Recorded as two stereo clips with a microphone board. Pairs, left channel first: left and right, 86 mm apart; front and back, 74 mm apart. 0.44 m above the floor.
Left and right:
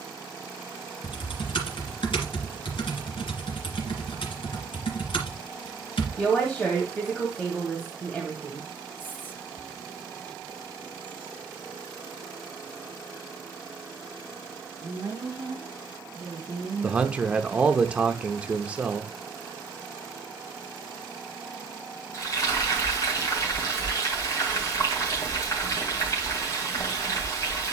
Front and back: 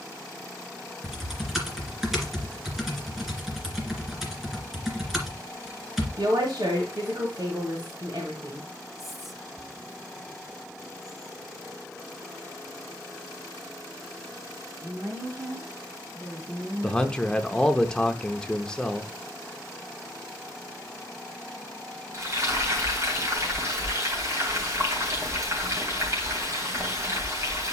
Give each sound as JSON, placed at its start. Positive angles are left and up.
{"t": 1.0, "sound": "typing on a keyboard", "azimuth_deg": 95, "distance_m": 2.0}
{"t": 6.2, "sound": "a woman speaking", "azimuth_deg": 175, "distance_m": 2.0}
{"t": 9.0, "sound": "whispering", "azimuth_deg": 100, "distance_m": 0.7}
{"t": 14.8, "sound": "a woman speaking", "azimuth_deg": -140, "distance_m": 6.0}
{"t": 16.8, "sound": "a man speaking", "azimuth_deg": -50, "distance_m": 0.7}
{"t": 22.1, "sound": "frying", "azimuth_deg": 135, "distance_m": 3.0}